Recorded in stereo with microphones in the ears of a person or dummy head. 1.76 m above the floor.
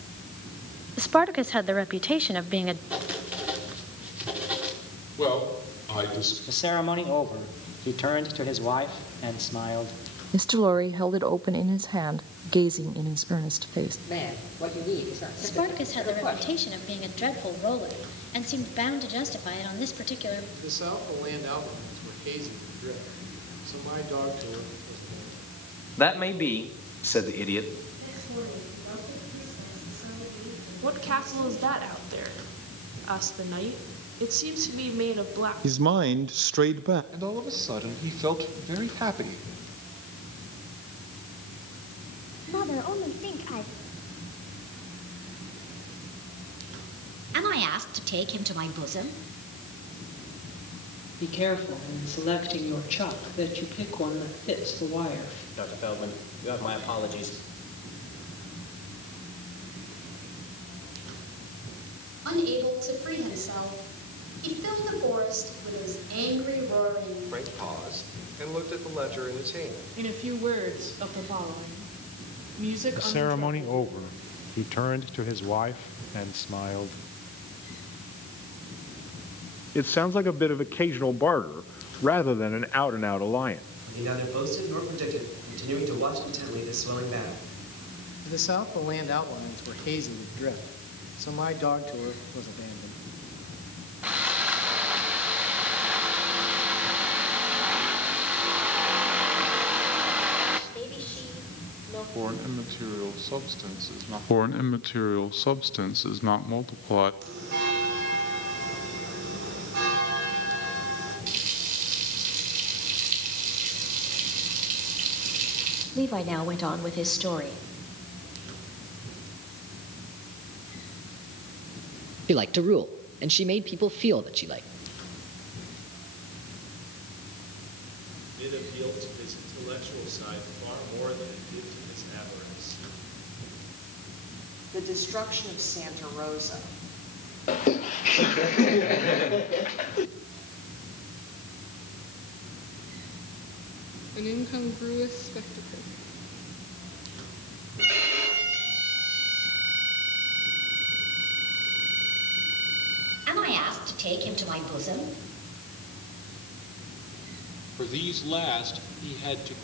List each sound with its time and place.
1.0 s a woman speaking: 5° right (ahead or behind), 0.6 m
2.9 s writing: 10° right (ahead or behind), 5 m
5.2 s a man speaking: 20° left (ahead or behind), 8 m
6.5 s a man speaking: 30° left (ahead or behind), 3 m
10.3 s a woman speaking: 20° right (ahead or behind), 0.6 m
14.1 s a man speaking: 20° left (ahead or behind), 5 m
15.4 s a woman speaking: 40° left (ahead or behind), 4 m
20.6 s a man speaking: 70° right (ahead or behind), 5 m
26.0 s a man speaking: 10° left (ahead or behind), 2.5 m
28.0 s a woman speaking: 75° right (ahead or behind), 8 m
30.8 s a woman speaking: 75° right (ahead or behind), 3 m
35.6 s a man speaking: 60° right (ahead or behind), 0.5 m
37.1 s a man speaking: 20° right (ahead or behind), 2.5 m
42.5 s a woman speaking: 40° left (ahead or behind), 3 m
47.3 s a woman speaking: 60° right (ahead or behind), 2.5 m
51.2 s a woman speaking: 35° left (ahead or behind), 4 m
55.5 s a man speaking: 35° left (ahead or behind), 4 m
62.2 s a woman speaking: 80° right, 8 m
67.3 s a man speaking: 10° right (ahead or behind), 5.5 m
70.0 s a woman speaking: 35° right (ahead or behind), 3.5 m
73.0 s a man speaking: 35° left (ahead or behind), 0.7 m
79.8 s a man speaking: 10° left (ahead or behind), 0.5 m
83.8 s a man speaking: 80° right, 9.5 m
88.2 s a man speaking: 60° left (ahead or behind), 2.5 m
94.0 s sawing: 5° right (ahead or behind), 1.2 m
100.7 s a woman speaking: 10° left (ahead or behind), 8 m
102.1 s a man speaking: 20° right (ahead or behind), 2.5 m
104.3 s a man speaking: 55° left (ahead or behind), 0.8 m
107.2 s a bell: 55° right (ahead or behind), 7.5 m
111.3 s a running tap: 45° right (ahead or behind), 4.5 m
116.0 s a woman speaking: centre (ahead or behind), 3 m
122.3 s a man speaking: 40° right (ahead or behind), 0.6 m
128.4 s a man speaking: 70° right (ahead or behind), 6 m
134.7 s a woman speaking: 15° right (ahead or behind), 6 m
137.5 s laughter: 40° left (ahead or behind), 0.7 m
144.2 s a woman speaking: 55° left (ahead or behind), 3 m
147.8 s a violin: 15° right (ahead or behind), 9.5 m
153.3 s a woman speaking: 45° right (ahead or behind), 7.5 m
157.8 s a man speaking: 30° left (ahead or behind), 4 m